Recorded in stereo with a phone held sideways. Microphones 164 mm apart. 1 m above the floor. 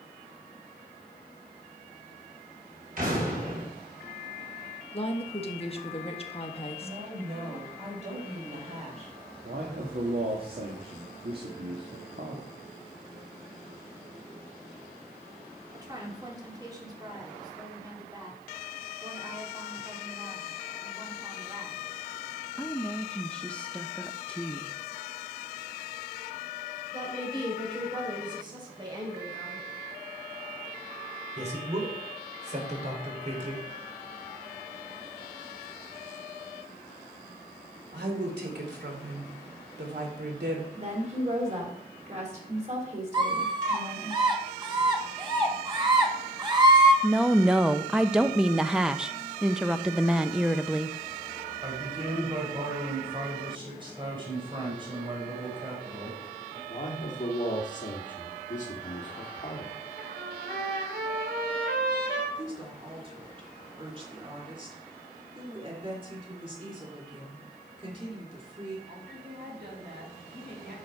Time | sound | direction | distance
3.0 | an explosion | 55° right (ahead or behind) | 5.5 m
4.9 | a woman speaking | 35° left (ahead or behind) | 1.4 m
6.8 | a woman speaking | 40° right (ahead or behind) | 4.5 m
9.4 | a man speaking | 70° right (ahead or behind) | 1.7 m
15.7 | a woman speaking | 25° right (ahead or behind) | 3 m
22.6 | a woman speaking | 5° left (ahead or behind) | 0.7 m
26.9 | a woman speaking | 25° right (ahead or behind) | 4.5 m
31.4 | a man speaking | 45° right (ahead or behind) | 3 m
37.9 | a woman speaking | 85° right | 3 m
40.8 | a woman speaking | 40° right (ahead or behind) | 3.5 m
43.1 | a scream | 25° right (ahead or behind) | 1.9 m
47.0 | a woman speaking | 5° right (ahead or behind) | 0.6 m
51.6 | a man speaking | 30° right (ahead or behind) | 4 m
56.7 | a man speaking | 50° left (ahead or behind) | 2 m
60.0 | a trumpet | 90° right | 3 m
62.4 | a woman speaking | 35° right (ahead or behind) | 3.5 m
68.9 | a woman speaking | 85° right | 7 m